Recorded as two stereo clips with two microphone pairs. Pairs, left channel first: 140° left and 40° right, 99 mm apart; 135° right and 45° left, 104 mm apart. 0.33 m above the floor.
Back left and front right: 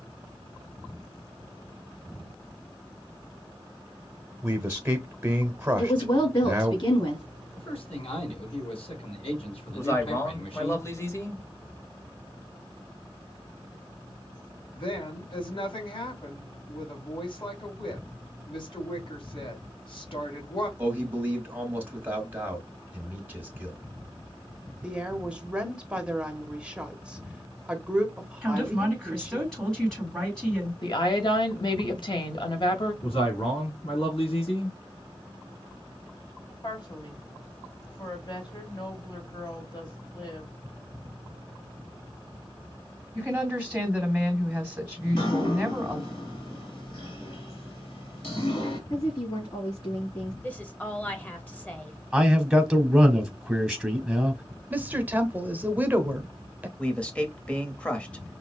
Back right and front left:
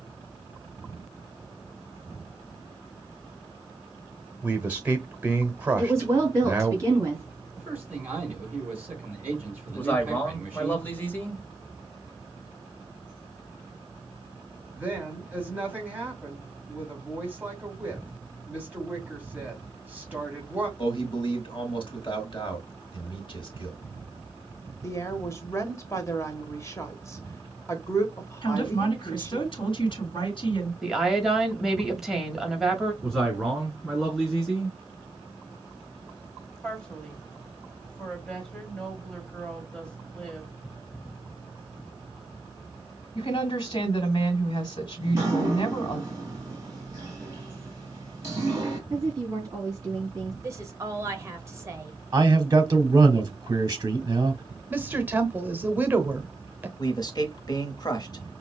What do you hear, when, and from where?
4.4 s a man speaking: 10° right, 0.9 m
5.8 s a woman speaking: 105° left, 3 m
7.6 s a man speaking: 120° left, 3.5 m
9.8 s a man speaking: 170° left, 1.4 m
14.7 s a woman speaking: 120° left, 2.5 m
20.8 s a man speaking: 110° right, 2.0 m
24.8 s a woman speaking: 110° right, 1.1 m
28.4 s a woman speaking: 130° right, 2 m
30.8 s a woman speaking: 130° left, 1.4 m
33.0 s a man speaking: 135° left, 3 m
36.6 s a woman speaking: 145° left, 2 m
43.1 s a woman speaking: 115° right, 2.5 m
45.0 s dripping: 105° left, 4 m
48.9 s a woman speaking: 100° left, 3.5 m
50.4 s a woman speaking: 75° left, 1.2 m
52.1 s a man speaking: 40° left, 1.0 m
54.7 s a woman speaking: straight ahead, 0.9 m
56.8 s a man speaking: 150° right, 1.2 m